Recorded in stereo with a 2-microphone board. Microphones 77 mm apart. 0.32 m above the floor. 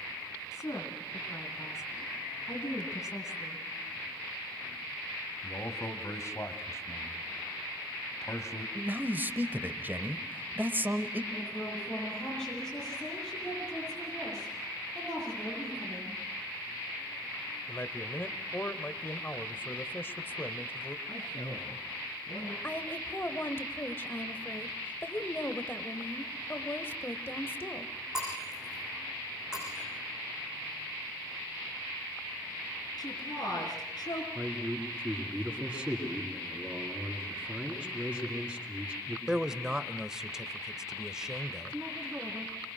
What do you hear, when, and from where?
0.5 s a woman speaking: 40° left (ahead or behind), 3.5 m
5.4 s a man speaking: 40° left (ahead or behind), 2 m
8.8 s a man speaking: 25° right (ahead or behind), 1.2 m
11.3 s a woman speaking: 5° left (ahead or behind), 9.5 m
17.7 s a man speaking: 25° left (ahead or behind), 1.0 m
21.1 s a man speaking: 75° left (ahead or behind), 5.5 m
22.6 s a woman speaking: 25° left (ahead or behind), 1.1 m
28.1 s breaking glass: 5° right (ahead or behind), 9 m
33.0 s a woman speaking: 60° left (ahead or behind), 4.5 m
34.4 s a man speaking: 15° right (ahead or behind), 4 m
39.3 s a man speaking: 10° right (ahead or behind), 1.0 m
41.7 s a woman speaking: 25° right (ahead or behind), 3 m